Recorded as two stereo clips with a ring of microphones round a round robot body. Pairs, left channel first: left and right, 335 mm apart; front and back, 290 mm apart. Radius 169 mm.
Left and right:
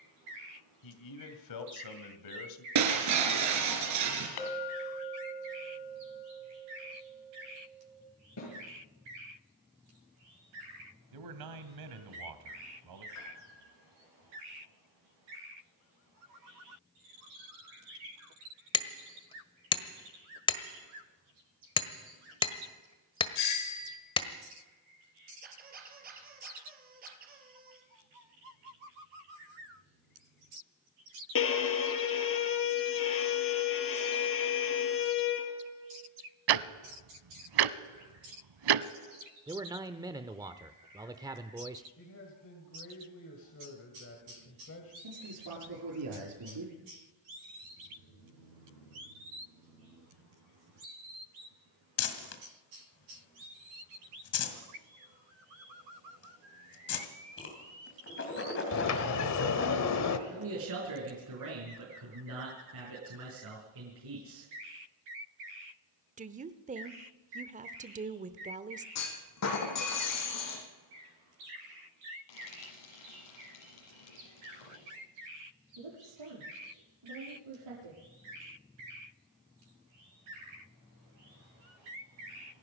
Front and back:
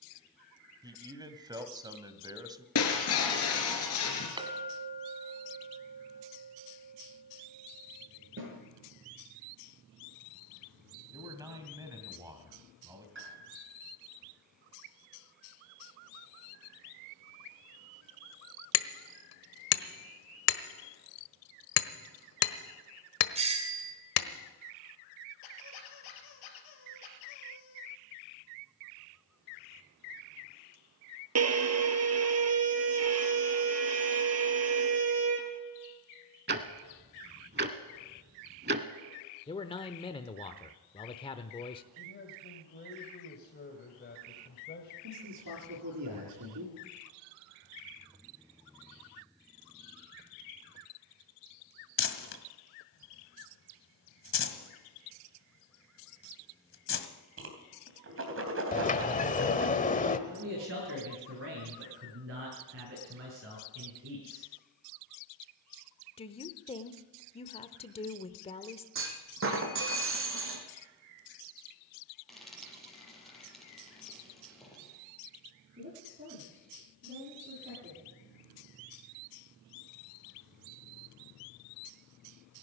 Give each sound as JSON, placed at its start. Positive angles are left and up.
{"t": 0.8, "sound": "a man speaking", "azimuth_deg": 105, "distance_m": 2.0}
{"t": 2.8, "sound": "breaking glass", "azimuth_deg": -50, "distance_m": 3.5}
{"t": 4.4, "sound": "a clink", "azimuth_deg": 105, "distance_m": 1.9}
{"t": 8.4, "sound": "a snare drum", "azimuth_deg": 135, "distance_m": 7.5}
{"t": 11.1, "sound": "a man speaking", "azimuth_deg": -100, "distance_m": 2.5}
{"t": 13.2, "sound": "a piano", "azimuth_deg": 135, "distance_m": 5.0}
{"t": 18.7, "sound": "hammering", "azimuth_deg": 15, "distance_m": 1.4}
{"t": 23.4, "sound": "a doorbell", "azimuth_deg": 120, "distance_m": 2.5}
{"t": 25.4, "sound": "a squeak", "azimuth_deg": -25, "distance_m": 3.5}
{"t": 31.4, "sound": "a violin", "azimuth_deg": 145, "distance_m": 2.0}
{"t": 36.5, "sound": "ticking", "azimuth_deg": -115, "distance_m": 0.7}
{"t": 39.5, "sound": "a man speaking", "azimuth_deg": -35, "distance_m": 0.8}
{"t": 42.0, "sound": "a man speaking", "azimuth_deg": 45, "distance_m": 2.5}
{"t": 45.0, "sound": "a man speaking", "azimuth_deg": -130, "distance_m": 6.5}
{"t": 52.0, "sound": "crumpling", "azimuth_deg": 45, "distance_m": 1.8}
{"t": 57.4, "sound": "a whoosh", "azimuth_deg": 145, "distance_m": 3.5}
{"t": 58.7, "sound": "a sliding door", "azimuth_deg": 60, "distance_m": 1.4}
{"t": 60.3, "sound": "a man speaking", "azimuth_deg": -125, "distance_m": 5.5}
{"t": 66.2, "sound": "a woman speaking", "azimuth_deg": -50, "distance_m": 0.9}
{"t": 69.0, "sound": "a clunk", "azimuth_deg": 135, "distance_m": 3.5}
{"t": 72.3, "sound": "frying", "azimuth_deg": 90, "distance_m": 8.5}
{"t": 75.8, "sound": "a woman speaking", "azimuth_deg": -110, "distance_m": 9.0}